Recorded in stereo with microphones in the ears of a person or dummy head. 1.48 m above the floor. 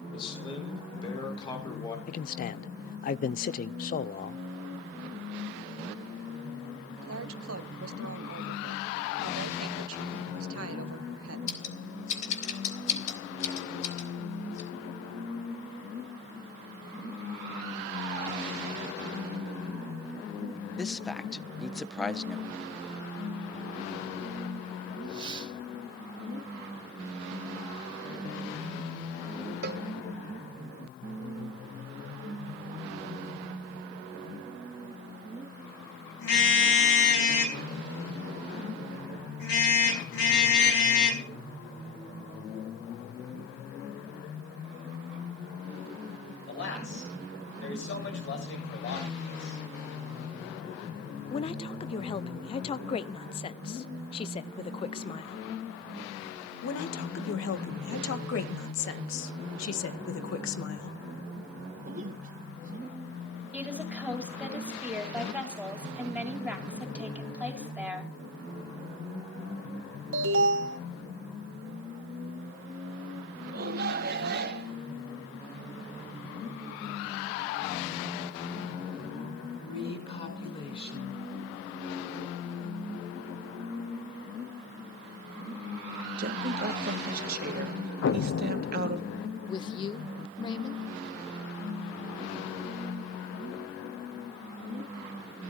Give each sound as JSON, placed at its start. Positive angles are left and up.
{"t": 0.1, "sound": "a man speaking", "side_deg": 30, "distance_m": 6.0}
{"t": 2.1, "sound": "a man speaking", "side_deg": 40, "distance_m": 0.6}
{"t": 7.0, "sound": "a woman speaking", "side_deg": -85, "distance_m": 0.9}
{"t": 11.5, "sound": "scissors", "side_deg": 45, "distance_m": 4.0}
{"t": 20.8, "sound": "a man speaking", "side_deg": 5, "distance_m": 1.1}
{"t": 25.0, "sound": "a whoosh", "side_deg": -25, "distance_m": 3.5}
{"t": 29.6, "sound": "a cowbell", "side_deg": -50, "distance_m": 0.5}
{"t": 36.2, "sound": "a car horn", "side_deg": 70, "distance_m": 4.5}
{"t": 46.5, "sound": "a man speaking", "side_deg": 65, "distance_m": 8.0}
{"t": 51.3, "sound": "a woman speaking", "side_deg": 25, "distance_m": 0.6}
{"t": 56.6, "sound": "a woman speaking", "side_deg": 75, "distance_m": 1.7}
{"t": 61.9, "sound": "a man speaking", "side_deg": -45, "distance_m": 2.0}
{"t": 63.5, "sound": "a woman speaking", "side_deg": -5, "distance_m": 4.5}
{"t": 70.1, "sound": "an alarm", "side_deg": -80, "distance_m": 2.0}
{"t": 73.5, "sound": "a shout", "side_deg": -55, "distance_m": 1.0}
{"t": 79.6, "sound": "a woman speaking", "side_deg": 30, "distance_m": 6.0}
{"t": 86.2, "sound": "a woman speaking", "side_deg": -55, "distance_m": 1.9}
{"t": 88.0, "sound": "an explosion", "side_deg": 65, "distance_m": 0.8}
{"t": 89.5, "sound": "a woman speaking", "side_deg": 30, "distance_m": 0.9}